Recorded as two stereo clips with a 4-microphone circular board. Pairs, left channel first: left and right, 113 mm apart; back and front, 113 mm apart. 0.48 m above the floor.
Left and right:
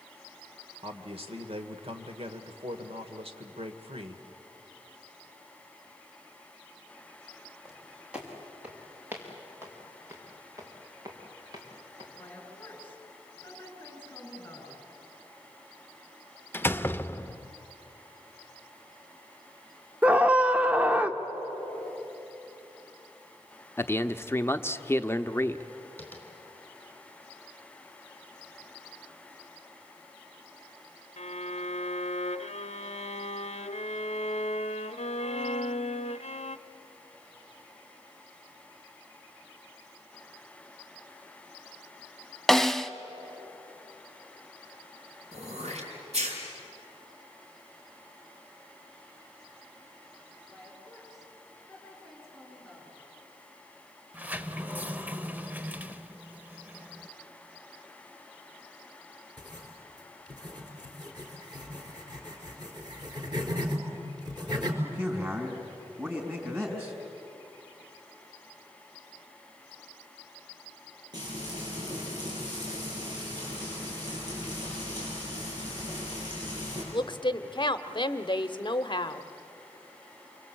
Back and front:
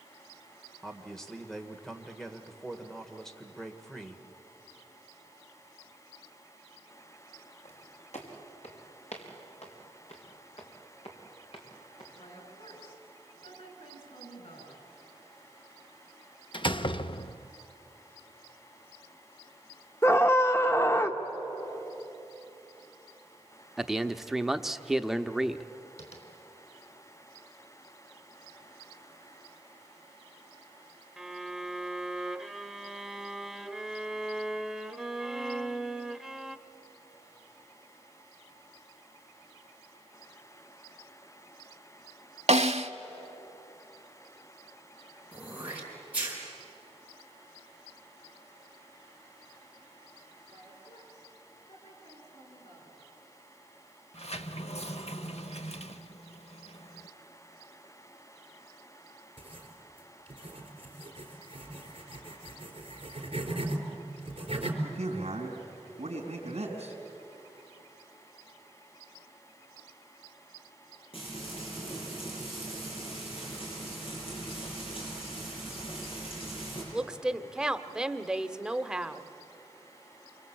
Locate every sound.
0.8 s a man speaking: 95° right, 1.6 m
7.7 s footsteps: 175° right, 5 m; by 12.1 s 140° right, 5 m
12.2 s a woman speaking: 160° left, 6.5 m
16.5 s a door slam: 155° left, 0.6 m
20.0 s a scream: 155° right, 1.0 m
23.8 s a man speaking: 85° left, 0.7 m
26.0 s tapping: 160° left, 3.5 m
31.2 s a violin: 90° left, 0.7 m
42.5 s a snare drum: straight ahead, 0.6 m
45.3 s throat clearing: 75° right, 6 m
50.5 s a woman speaking: straight behind, 9 m
54.1 s a sliding door: 165° right, 0.9 m
59.4 s writing: 40° right, 4.5 m
64.8 s a man speaking: 20° right, 4 m
71.1 s frying: 140° right, 10 m
76.9 s a woman speaking: 80° left, 0.9 m